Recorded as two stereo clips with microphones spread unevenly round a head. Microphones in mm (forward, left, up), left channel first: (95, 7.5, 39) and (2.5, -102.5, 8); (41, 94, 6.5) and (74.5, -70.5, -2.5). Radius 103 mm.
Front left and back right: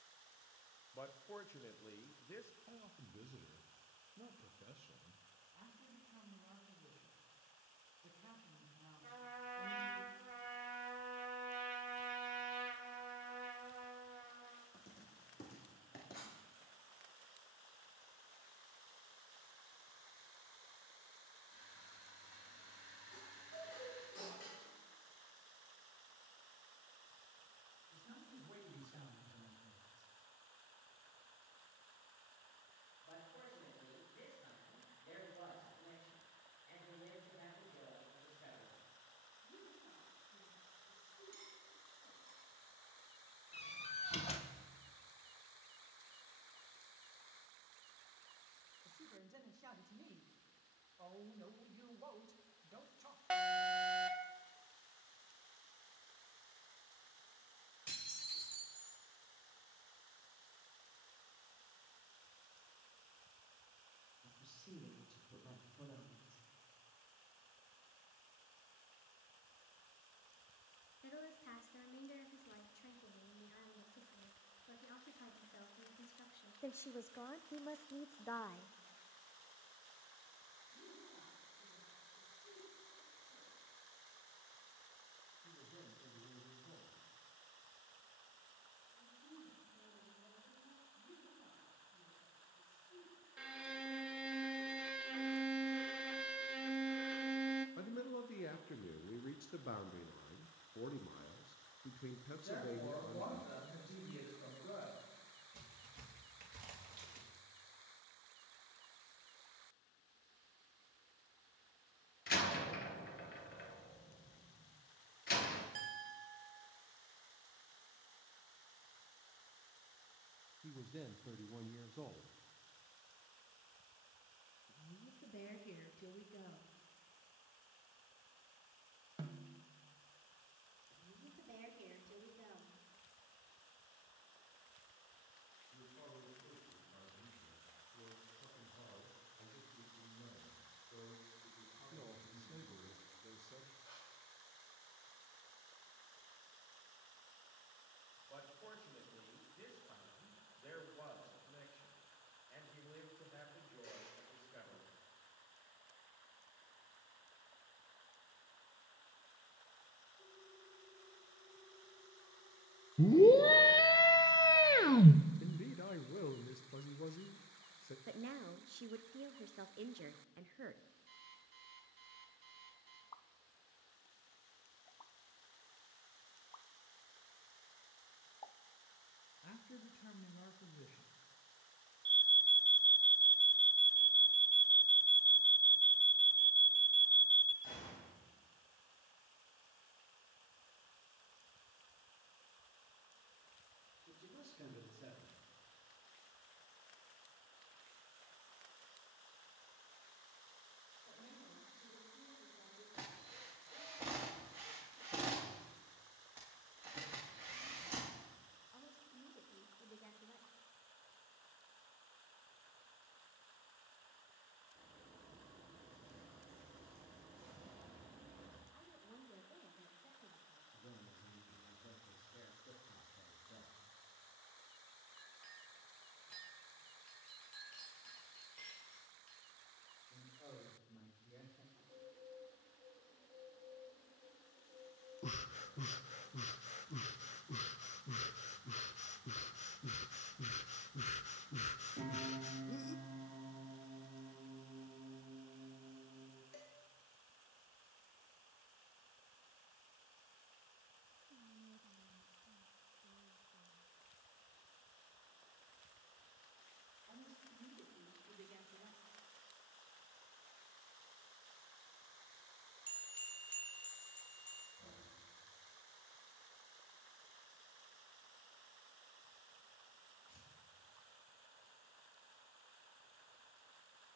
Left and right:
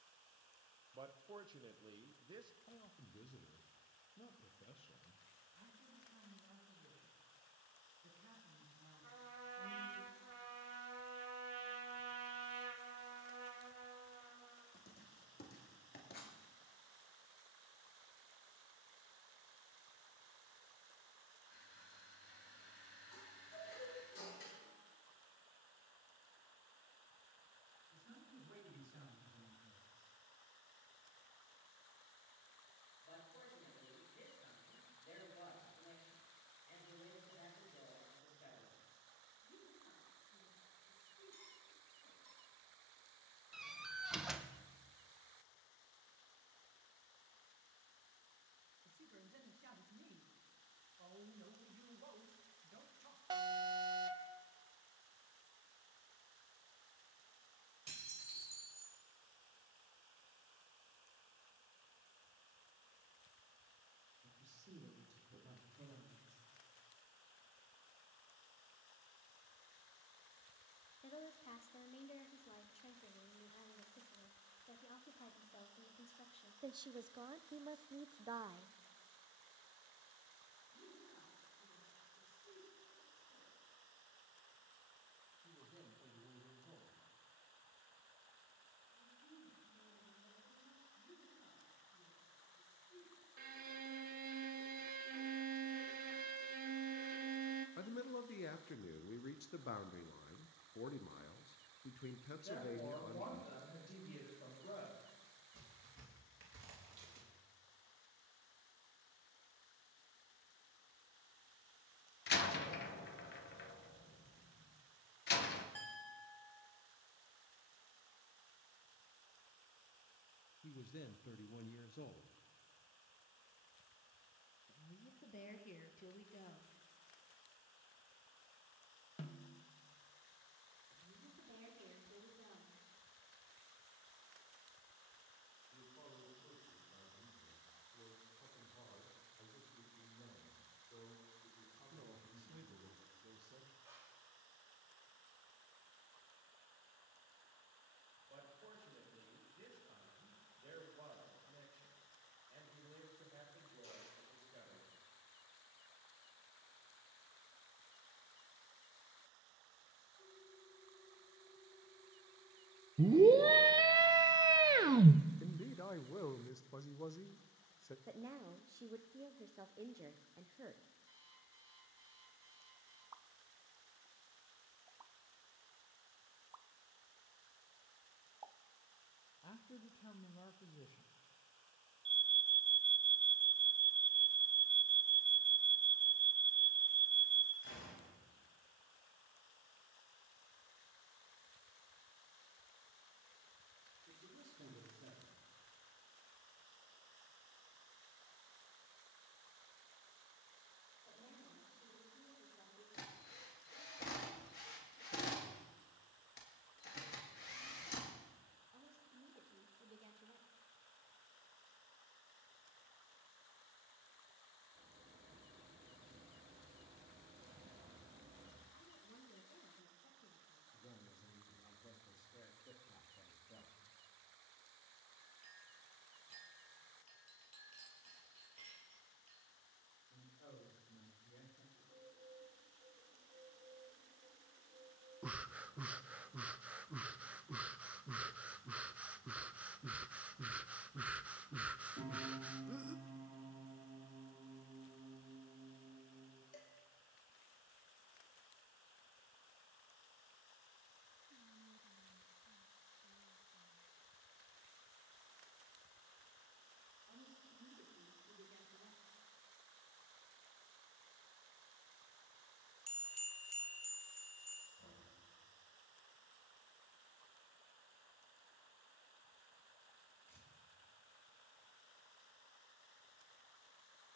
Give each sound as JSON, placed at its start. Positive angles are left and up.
{"t": 0.9, "sound": "a man speaking", "azimuth_deg": -15, "distance_m": 0.8}
{"t": 2.7, "sound": "a man speaking", "azimuth_deg": 165, "distance_m": 0.7}
{"t": 5.5, "sound": "a man speaking", "azimuth_deg": -80, "distance_m": 4.0}
{"t": 9.0, "sound": "a trumpet", "azimuth_deg": -105, "distance_m": 4.0}
{"t": 14.7, "sound": "writing", "azimuth_deg": 85, "distance_m": 2.0}
{"t": 21.5, "sound": "crushing", "azimuth_deg": 100, "distance_m": 5.0}
{"t": 23.1, "sound": "a chime", "azimuth_deg": 80, "distance_m": 6.5}
{"t": 27.9, "sound": "a man speaking", "azimuth_deg": -95, "distance_m": 6.0}
{"t": 33.0, "sound": "a man speaking", "azimuth_deg": 65, "distance_m": 7.0}
{"t": 39.4, "sound": "a woman speaking", "azimuth_deg": 75, "distance_m": 7.0}
{"t": 41.3, "sound": "cutlery clinking", "azimuth_deg": 180, "distance_m": 1.5}
{"t": 43.5, "sound": "a door slam", "azimuth_deg": 10, "distance_m": 1.1}
{"t": 48.9, "sound": "a woman speaking", "azimuth_deg": -65, "distance_m": 1.8}
{"t": 53.3, "sound": "an alarm", "azimuth_deg": -85, "distance_m": 0.8}
{"t": 57.9, "sound": "dishes clattering", "azimuth_deg": -25, "distance_m": 4.5}
{"t": 64.2, "sound": "a woman speaking", "azimuth_deg": -30, "distance_m": 2.5}
{"t": 71.0, "sound": "a woman speaking", "azimuth_deg": 45, "distance_m": 1.0}
{"t": 76.6, "sound": "a woman speaking", "azimuth_deg": -15, "distance_m": 0.6}
{"t": 80.7, "sound": "a woman speaking", "azimuth_deg": 95, "distance_m": 7.5}
{"t": 85.4, "sound": "a man speaking", "azimuth_deg": 5, "distance_m": 2.5}
{"t": 88.9, "sound": "a woman speaking", "azimuth_deg": 65, "distance_m": 8.5}
{"t": 91.0, "sound": "a woman speaking", "azimuth_deg": 75, "distance_m": 6.5}
{"t": 93.4, "sound": "a violin", "azimuth_deg": -45, "distance_m": 1.0}
{"t": 97.8, "sound": "a man speaking", "azimuth_deg": 85, "distance_m": 0.5}
{"t": 102.5, "sound": "a woman speaking", "azimuth_deg": 65, "distance_m": 3.0}
{"t": 105.5, "sound": "a crack", "azimuth_deg": -105, "distance_m": 3.0}
{"t": 112.3, "sound": "a door slam", "azimuth_deg": 85, "distance_m": 1.0}
{"t": 115.8, "sound": "a clink", "azimuth_deg": 180, "distance_m": 0.7}
{"t": 120.6, "sound": "a man speaking", "azimuth_deg": 135, "distance_m": 0.5}
{"t": 124.7, "sound": "a woman speaking", "azimuth_deg": 65, "distance_m": 1.0}
{"t": 129.2, "sound": "a snare drum", "azimuth_deg": 155, "distance_m": 0.6}
{"t": 130.9, "sound": "a woman speaking", "azimuth_deg": -105, "distance_m": 3.5}
{"t": 135.7, "sound": "a man speaking", "azimuth_deg": 40, "distance_m": 6.5}
{"t": 141.9, "sound": "a man speaking", "azimuth_deg": -60, "distance_m": 1.3}
{"t": 143.8, "sound": "breathing", "azimuth_deg": -5, "distance_m": 5.5}
{"t": 148.3, "sound": "a man speaking", "azimuth_deg": -30, "distance_m": 6.0}
{"t": 153.8, "sound": "a dropped coin", "azimuth_deg": 50, "distance_m": 7.0}
{"t": 160.2, "sound": "a ringtone", "azimuth_deg": 50, "distance_m": 5.0}
{"t": 163.0, "sound": "a scream", "azimuth_deg": -10, "distance_m": 0.7}
{"t": 165.4, "sound": "a man speaking", "azimuth_deg": 30, "distance_m": 0.6}
{"t": 168.1, "sound": "a woman speaking", "azimuth_deg": -155, "distance_m": 0.6}
{"t": 171.1, "sound": "an alarm clock", "azimuth_deg": -155, "distance_m": 1.4}
{"t": 173.1, "sound": "a pop", "azimuth_deg": -5, "distance_m": 0.5}
{"t": 179.4, "sound": "a man speaking", "azimuth_deg": 35, "distance_m": 0.7}
{"t": 182.1, "sound": "an alarm", "azimuth_deg": -125, "distance_m": 0.8}
{"t": 187.6, "sound": "a gunshot", "azimuth_deg": 100, "distance_m": 3.5}
{"t": 194.1, "sound": "a man speaking", "azimuth_deg": -85, "distance_m": 4.5}
{"t": 201.1, "sound": "a woman speaking", "azimuth_deg": 40, "distance_m": 7.5}
{"t": 202.9, "sound": "a drill", "azimuth_deg": 145, "distance_m": 1.8}
{"t": 208.7, "sound": "a woman speaking", "azimuth_deg": -25, "distance_m": 1.9}
{"t": 214.8, "sound": "a zipper", "azimuth_deg": -50, "distance_m": 4.5}
{"t": 218.7, "sound": "a woman speaking", "azimuth_deg": 130, "distance_m": 1.7}
{"t": 220.7, "sound": "a man speaking", "azimuth_deg": 35, "distance_m": 2.0}
{"t": 225.2, "sound": "a clink", "azimuth_deg": -30, "distance_m": 3.5}
{"t": 230.1, "sound": "a man speaking", "azimuth_deg": 130, "distance_m": 2.5}
{"t": 231.7, "sound": "a bird", "azimuth_deg": -50, "distance_m": 2.5}
{"t": 235.2, "sound": "breathing", "azimuth_deg": 5, "distance_m": 0.5}
{"t": 242.0, "sound": "a piano", "azimuth_deg": -105, "distance_m": 3.5}
{"t": 246.5, "sound": "dishes clattering", "azimuth_deg": 65, "distance_m": 2.5}
{"t": 251.3, "sound": "whispering", "azimuth_deg": -105, "distance_m": 0.6}
{"t": 257.1, "sound": "a woman speaking", "azimuth_deg": -90, "distance_m": 3.5}
{"t": 262.9, "sound": "a bell", "azimuth_deg": 25, "distance_m": 1.1}
{"t": 264.8, "sound": "knocking", "azimuth_deg": 80, "distance_m": 7.0}
{"t": 270.3, "sound": "tearing paper", "azimuth_deg": 25, "distance_m": 3.5}